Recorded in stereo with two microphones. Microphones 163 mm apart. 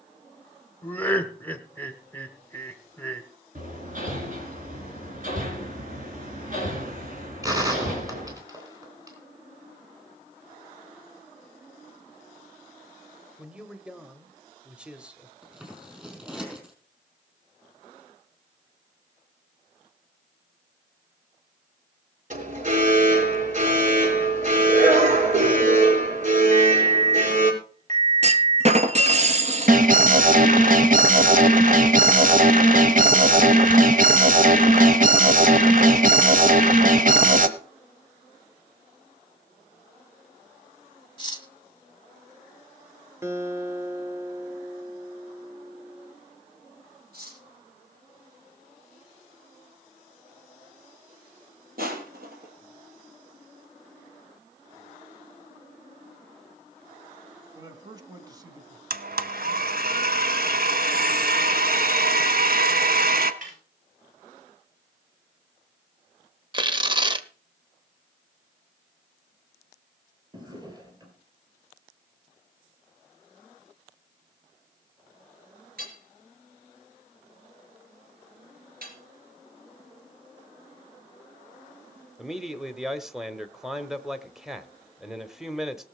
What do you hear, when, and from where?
0.8 s laughter: 10° left (ahead or behind), 1.3 m
3.5 s hammering: 55° right (ahead or behind), 4.5 m
7.4 s a gunshot: 25° right (ahead or behind), 3.5 m
13.4 s a man speaking: 5° right (ahead or behind), 1.0 m
15.4 s scissors: 5° right (ahead or behind), 4.5 m
22.3 s an alarm: 55° right (ahead or behind), 6 m
26.5 s a ringtone: 50° right (ahead or behind), 10 m
28.2 s a clunk: 45° right (ahead or behind), 1.2 m
29.7 s an alarm: 55° right (ahead or behind), 1.0 m
41.2 s cutlery clinking: 30° left (ahead or behind), 1.4 m
43.2 s a guitar: 15° right (ahead or behind), 1.4 m
47.1 s cutlery clinking: 70° right (ahead or behind), 5.5 m
51.8 s crushing: 70° right (ahead or behind), 3.5 m
57.5 s a man speaking: 25° right (ahead or behind), 1.9 m
58.9 s a blender: 70° right (ahead or behind), 0.9 m
63.4 s a snare drum: 55° right (ahead or behind), 8.5 m
66.5 s tearing paper: 30° right (ahead or behind), 0.8 m
70.3 s a drawer: 25° right (ahead or behind), 3.5 m
75.8 s hammering: 70° right (ahead or behind), 3 m
82.2 s a man speaking: 5° right (ahead or behind), 1.0 m